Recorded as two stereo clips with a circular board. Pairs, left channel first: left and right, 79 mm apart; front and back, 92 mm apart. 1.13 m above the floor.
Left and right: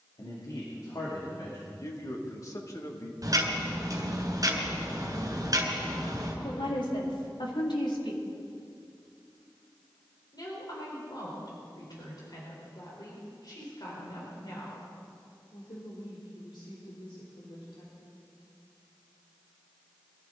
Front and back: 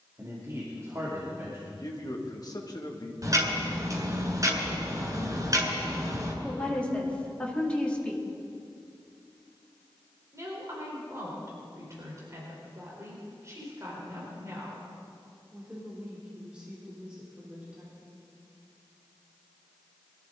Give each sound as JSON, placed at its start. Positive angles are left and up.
{"t": 0.2, "sound": "a man speaking", "azimuth_deg": 120, "distance_m": 2.5}
{"t": 1.7, "sound": "a man speaking", "azimuth_deg": 45, "distance_m": 1.9}
{"t": 3.2, "sound": "ticking", "azimuth_deg": -130, "distance_m": 3.0}
{"t": 6.4, "sound": "a woman speaking", "azimuth_deg": 75, "distance_m": 2.5}
{"t": 10.3, "sound": "a woman speaking", "azimuth_deg": 125, "distance_m": 4.0}
{"t": 15.5, "sound": "a woman speaking", "azimuth_deg": 100, "distance_m": 3.0}